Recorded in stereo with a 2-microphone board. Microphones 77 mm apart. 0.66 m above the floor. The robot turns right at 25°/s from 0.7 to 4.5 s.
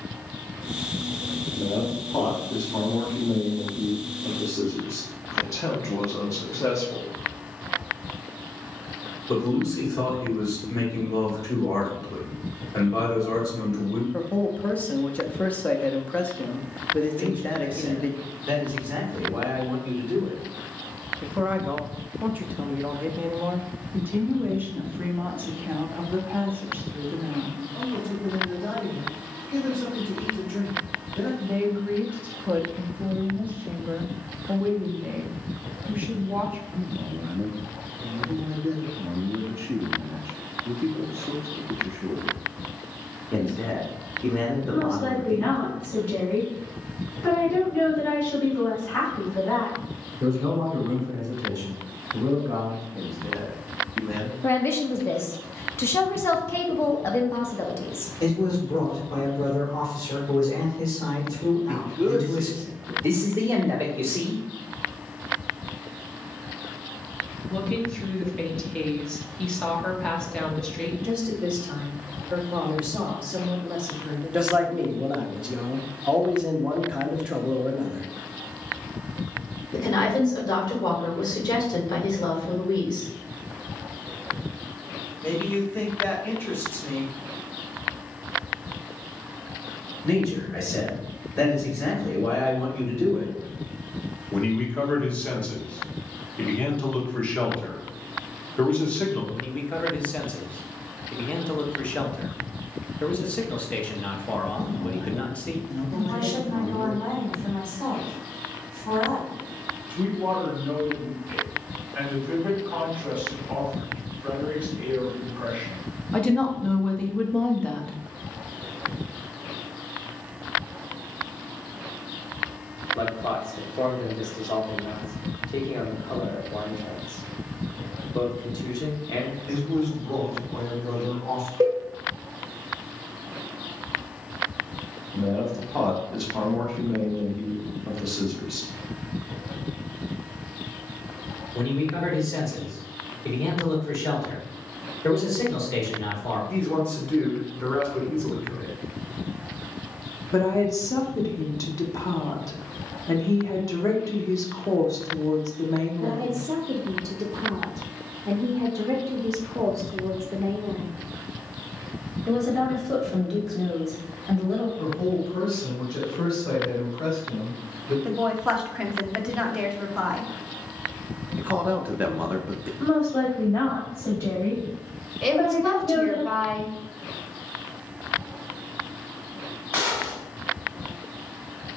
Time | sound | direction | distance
1.5 | a man speaking | 50° left | 1.2 m
5.3 | a man speaking | 45° left (ahead or behind) | 0.8 m
9.3 | a man speaking | 55° left (ahead or behind) | 1.9 m
14.1 | a man speaking | 20° left (ahead or behind) | 0.6 m
17.1 | a man speaking | 25° right (ahead or behind) | 1.5 m
21.2 | a man speaking | 20° right (ahead or behind) | 0.5 m
23.9 | a woman speaking | 25° right (ahead or behind) | 0.7 m
27.7 | a man speaking | 20° left (ahead or behind) | 1.4 m
31.4 | a woman speaking | 20° right (ahead or behind) | 0.7 m
36.7 | a man speaking | 30° right (ahead or behind) | 0.5 m
43.3 | a man speaking | 15° left (ahead or behind) | 0.9 m
44.7 | a woman speaking | 30° left (ahead or behind) | 2.5 m
50.2 | a man speaking | 55° right (ahead or behind) | 1.8 m
52.9 | a man speaking | 5° right (ahead or behind) | 0.8 m
54.4 | a woman speaking | 30° left (ahead or behind) | 0.7 m
58.2 | a man speaking | 60° left (ahead or behind) | 2.0 m
61.6 | a man speaking | 15° right (ahead or behind) | 0.8 m
63.0 | a man speaking | 30° right (ahead or behind) | 1.4 m
67.5 | a woman speaking | 10° left (ahead or behind) | 1.0 m
71.0 | a woman speaking | 20° right (ahead or behind) | 1.0 m
74.3 | a man speaking | 15° right (ahead or behind) | 0.9 m
79.7 | a woman speaking | 70° left (ahead or behind) | 2 m
85.2 | a man speaking | 25° left (ahead or behind) | 1.3 m
90.0 | a man speaking | 35° left (ahead or behind) | 2 m
94.3 | a man speaking | 15° left (ahead or behind) | 1.2 m
99.3 | a man speaking | 15° left (ahead or behind) | 0.7 m
104.6 | a man speaking | 45° left (ahead or behind) | 0.9 m
105.9 | a woman speaking | 70° left (ahead or behind) | 2.5 m
109.9 | a man speaking | 20° right (ahead or behind) | 1.8 m
116.1 | a woman speaking | 15° left (ahead or behind) | 0.7 m
123.0 | a man speaking | 65° left (ahead or behind) | 1.1 m
129.5 | a man speaking | 35° left (ahead or behind) | 2 m
131.6 | a cowbell | 65° right (ahead or behind) | 0.8 m
135.1 | a man speaking | 5° right (ahead or behind) | 1.6 m
141.6 | a man speaking | 50° left (ahead or behind) | 2.5 m
146.5 | a man speaking | 20° left (ahead or behind) | 1.7 m
150.3 | a woman speaking | 45° left (ahead or behind) | 0.9 m
156.0 | a woman speaking | 45° right (ahead or behind) | 0.7 m
162.3 | a woman speaking | 5° right (ahead or behind) | 1.3 m
164.8 | a man speaking | 75° left (ahead or behind) | 2 m
168.1 | a woman speaking | 10° right (ahead or behind) | 0.9 m
171.4 | a man speaking | 20° right (ahead or behind) | 0.6 m
172.8 | a woman speaking | 40° left (ahead or behind) | 2.5 m
175.2 | a woman speaking | centre (ahead or behind) | 1.0 m
179.7 | a gunshot | 30° right (ahead or behind) | 1.6 m